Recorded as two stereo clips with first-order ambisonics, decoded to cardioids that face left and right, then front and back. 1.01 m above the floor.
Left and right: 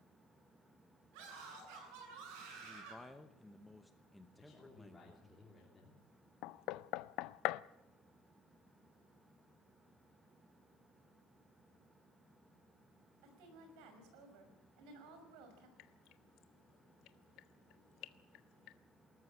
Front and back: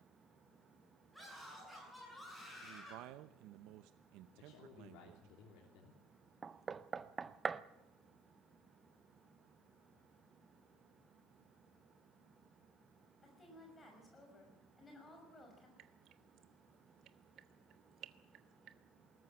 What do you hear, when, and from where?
1.1 s a scream: 90° right, 9 m; by 3.1 s 75° right, 9 m
2.6 s a man speaking: straight behind, 0.9 m
4.4 s a man speaking: 5° left, 3 m
6.4 s knocking: 110° left, 0.6 m
13.2 s a woman speaking: 75° right, 6 m
15.8 s dripping: 130° left, 1.0 m